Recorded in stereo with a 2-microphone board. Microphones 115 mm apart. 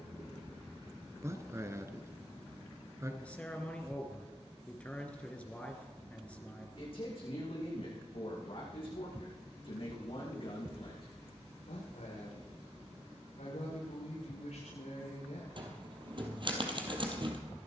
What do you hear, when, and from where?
1.2 s a man speaking: 25° right (ahead or behind), 1.3 m
3.2 s a man speaking: 10° left (ahead or behind), 2 m
6.8 s a man speaking: 50° left (ahead or behind), 8.5 m
11.7 s a man speaking: 80° left, 7.5 m
15.6 s a cupboard door: 45° right (ahead or behind), 2 m